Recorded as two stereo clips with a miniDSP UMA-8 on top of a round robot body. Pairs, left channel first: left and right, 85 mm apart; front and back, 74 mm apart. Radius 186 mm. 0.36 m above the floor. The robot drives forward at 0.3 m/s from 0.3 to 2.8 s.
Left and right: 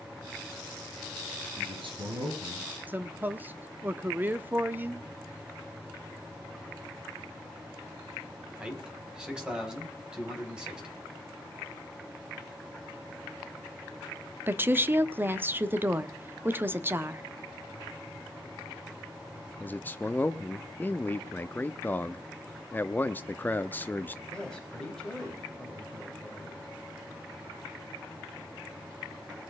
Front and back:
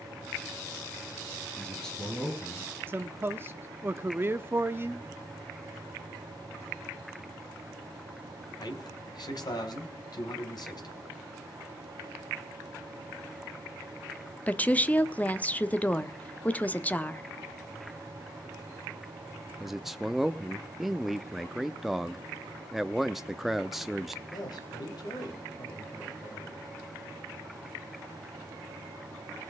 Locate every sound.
1.6 s a man speaking: 80° right, 5.5 m; by 2.7 s 85° right, 5 m
2.9 s a man speaking: 145° right, 1.0 m
8.6 s a man speaking: 10° right, 4.5 m
14.5 s a woman speaking: 50° right, 1.3 m
19.6 s a man speaking: 100° left, 0.9 m
24.3 s a man speaking: 5° left, 3.5 m